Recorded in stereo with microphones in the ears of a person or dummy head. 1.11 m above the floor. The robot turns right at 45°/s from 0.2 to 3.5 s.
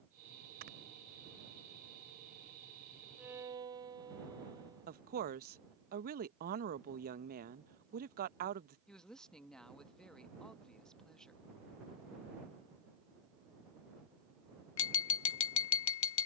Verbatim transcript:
Of course, a really honorable young man would have got out of the... He was listening now with very obvious pleasure.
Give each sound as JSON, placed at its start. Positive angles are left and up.
{"t": 0.6, "sound": "snoring", "side_deg": -55}
{"t": 3.2, "sound": "a violin", "side_deg": -10}
{"t": 4.9, "sound": "a woman speaking", "side_deg": -50}
{"t": 8.9, "sound": "a woman speaking", "side_deg": 0}
{"t": 14.8, "sound": "tapping", "side_deg": 70}